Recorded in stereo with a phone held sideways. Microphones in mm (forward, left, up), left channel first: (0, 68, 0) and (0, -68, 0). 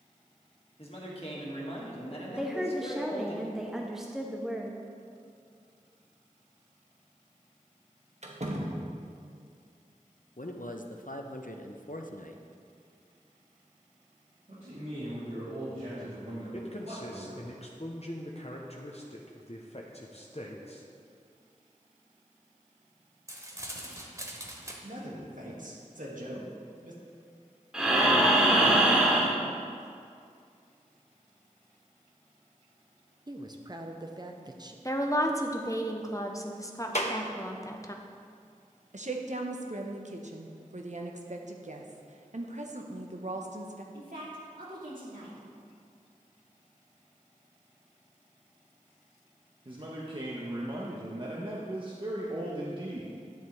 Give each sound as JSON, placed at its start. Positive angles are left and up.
{"t": 0.8, "sound": "a man speaking", "side_deg": 45, "distance_m": 1.7}
{"t": 2.4, "sound": "a woman speaking", "side_deg": -5, "distance_m": 0.6}
{"t": 8.2, "sound": "a door slam", "side_deg": -55, "distance_m": 1.1}
{"t": 10.4, "sound": "a man speaking", "side_deg": 75, "distance_m": 0.6}
{"t": 14.5, "sound": "a man speaking", "side_deg": -65, "distance_m": 3.0}
{"t": 16.5, "sound": "a man speaking", "side_deg": 50, "distance_m": 0.7}
{"t": 23.3, "sound": "crumpling", "side_deg": -20, "distance_m": 1.0}
{"t": 24.8, "sound": "a man speaking", "side_deg": -70, "distance_m": 1.7}
{"t": 27.7, "sound": "breathing", "side_deg": -5, "distance_m": 1.1}
{"t": 33.3, "sound": "a woman speaking", "side_deg": -30, "distance_m": 0.7}
{"t": 34.9, "sound": "a woman speaking", "side_deg": 25, "distance_m": 0.7}
{"t": 37.0, "sound": "a clap", "side_deg": 55, "distance_m": 0.7}
{"t": 38.9, "sound": "a woman speaking", "side_deg": -60, "distance_m": 0.8}
{"t": 43.9, "sound": "a woman speaking", "side_deg": -75, "distance_m": 2.5}
{"t": 49.6, "sound": "a man speaking", "side_deg": -35, "distance_m": 0.8}